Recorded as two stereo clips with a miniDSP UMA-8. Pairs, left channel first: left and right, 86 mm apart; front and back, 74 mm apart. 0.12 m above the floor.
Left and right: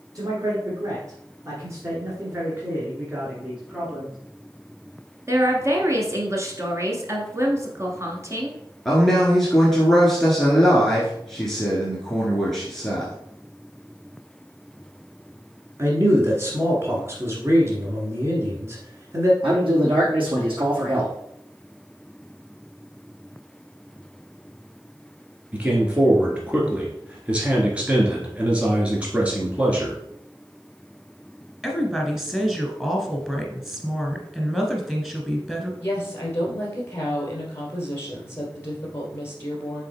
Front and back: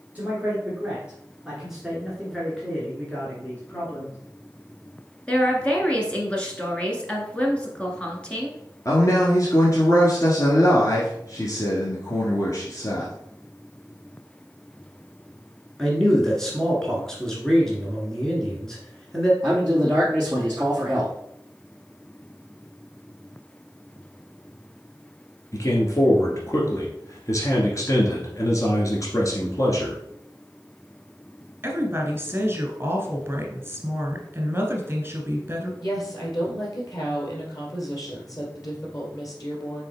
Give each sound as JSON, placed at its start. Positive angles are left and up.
{"t": 0.1, "sound": "a man speaking", "azimuth_deg": -115, "distance_m": 2.5}
{"t": 5.3, "sound": "a woman speaking", "azimuth_deg": -65, "distance_m": 1.4}
{"t": 8.8, "sound": "a man speaking", "azimuth_deg": 5, "distance_m": 1.4}
{"t": 15.8, "sound": "a man speaking", "azimuth_deg": -75, "distance_m": 1.5}
{"t": 19.4, "sound": "a man speaking", "azimuth_deg": -95, "distance_m": 3.5}
{"t": 25.5, "sound": "a man speaking", "azimuth_deg": -20, "distance_m": 1.6}
{"t": 31.6, "sound": "a woman speaking", "azimuth_deg": -175, "distance_m": 1.2}
{"t": 35.8, "sound": "a woman speaking", "azimuth_deg": 35, "distance_m": 2.5}